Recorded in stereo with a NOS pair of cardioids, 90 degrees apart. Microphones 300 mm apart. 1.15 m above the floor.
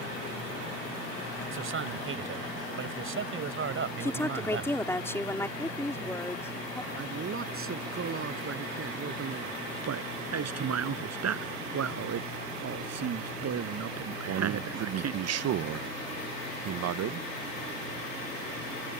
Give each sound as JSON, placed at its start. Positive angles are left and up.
{"t": 1.5, "sound": "a man speaking", "azimuth_deg": -45}
{"t": 4.0, "sound": "a woman speaking", "azimuth_deg": 10}
{"t": 5.6, "sound": "a woman speaking", "azimuth_deg": 10}
{"t": 7.0, "sound": "a man speaking", "azimuth_deg": -45}
{"t": 9.9, "sound": "a man speaking", "azimuth_deg": -55}
{"t": 14.2, "sound": "a man speaking", "azimuth_deg": -60}